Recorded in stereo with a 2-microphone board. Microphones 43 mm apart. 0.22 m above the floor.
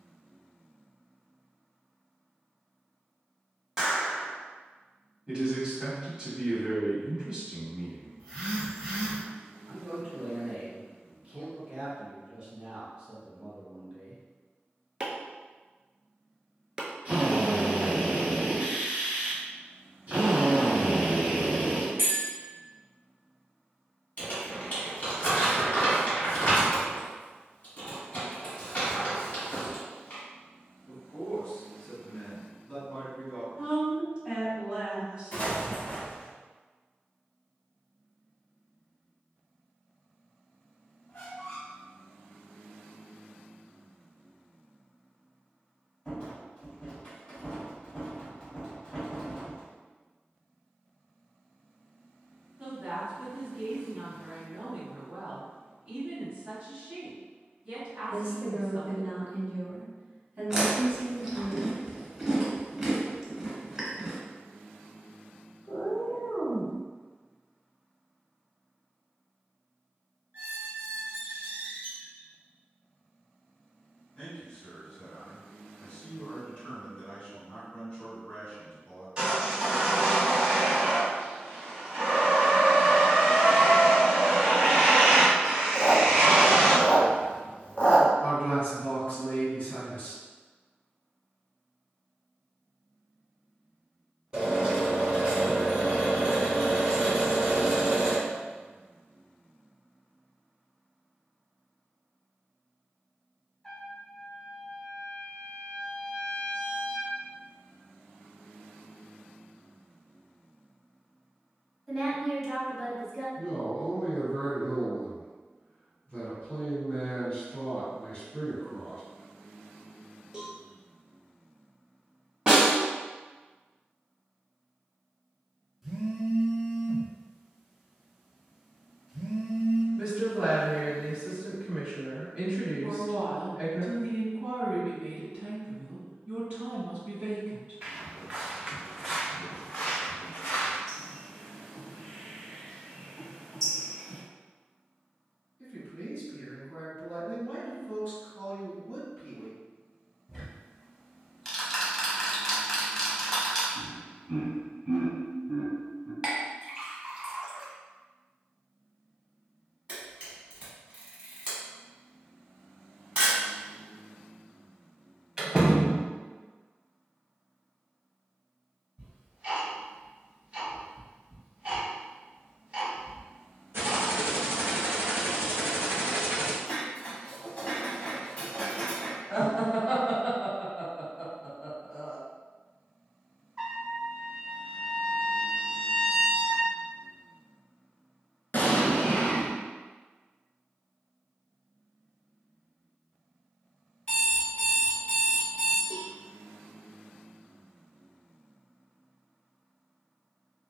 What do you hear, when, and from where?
3.8 s a clap: 10° right (ahead or behind), 0.9 m
5.3 s a man speaking: 25° right (ahead or behind), 1.3 m
8.2 s a phone buzzing: 15° left (ahead or behind), 1.8 m
9.7 s a man speaking: 25° right (ahead or behind), 1.1 m
15.0 s chopping: 25° right (ahead or behind), 0.5 m
17.1 s a drill: 35° right (ahead or behind), 1.4 m
22.0 s a bell: 75° right (ahead or behind), 1.0 m
24.2 s crumpling: 45° left (ahead or behind), 1.3 m
30.9 s a man speaking: 35° left (ahead or behind), 1.4 m
33.6 s a woman speaking: 25° right (ahead or behind), 1.9 m
35.3 s an explosion: 45° left (ahead or behind), 1.0 m
41.1 s a squeak: 55° left (ahead or behind), 0.8 m
46.0 s a rattle: 25° left (ahead or behind), 1.3 m
52.6 s a woman speaking: 30° right (ahead or behind), 1.2 m
58.1 s a woman speaking: 45° right (ahead or behind), 1.6 m
60.5 s chewing: 15° right (ahead or behind), 0.7 m
65.7 s a cat meowing: 70° left (ahead or behind), 1.1 m
70.3 s a squeak: 60° right (ahead or behind), 1.3 m
74.2 s a man speaking: 30° left (ahead or behind), 1.9 m
79.2 s sawing: 25° right (ahead or behind), 1.6 m
85.8 s a squeak: 40° left (ahead or behind), 0.7 m
88.2 s a man speaking: 40° left (ahead or behind), 1.5 m
94.3 s a drill: 25° right (ahead or behind), 1.9 m
103.6 s a trumpet: 20° left (ahead or behind), 0.8 m
111.9 s a woman speaking: centre (ahead or behind), 1.0 m
113.4 s a man speaking: 40° left (ahead or behind), 2.0 m
120.3 s a cowbell: 25° right (ahead or behind), 0.9 m
122.5 s a snare drum: 20° right (ahead or behind), 1.5 m
125.8 s a phone buzzing: 5° right (ahead or behind), 0.5 m
129.9 s a woman speaking: 25° right (ahead or behind), 1.1 m
132.8 s a woman speaking: 45° right (ahead or behind), 1.8 m
137.8 s footsteps: 45° right (ahead or behind), 1.0 m; by 140.8 s 60° left (ahead or behind), 1.1 m
140.9 s a bird: 10° left (ahead or behind), 0.8 m
145.6 s a man speaking: 35° left (ahead or behind), 1.6 m
150.3 s ticking: 10° left (ahead or behind), 0.8 m
153.8 s laughter: 35° right (ahead or behind), 1.4 m
156.2 s a clink: 20° right (ahead or behind), 0.7 m
159.9 s a camera shutter: 35° right (ahead or behind), 1.2 m
165.4 s a door slam: 15° right (ahead or behind), 0.7 m
169.0 s ticking: 35° right (ahead or behind), 1.9 m
173.7 s typing on a keyboard: 65° right (ahead or behind), 1.1 m
176.7 s dishes clattering: 35° left (ahead or behind), 1.0 m
179.3 s laughter: 15° left (ahead or behind), 1.1 m
183.6 s a trumpet: 15° right (ahead or behind), 0.6 m
188.5 s an explosion: 55° left (ahead or behind), 0.5 m
194.1 s an alarm clock: 30° left (ahead or behind), 0.8 m
195.9 s a cowbell: 60° right (ahead or behind), 0.5 m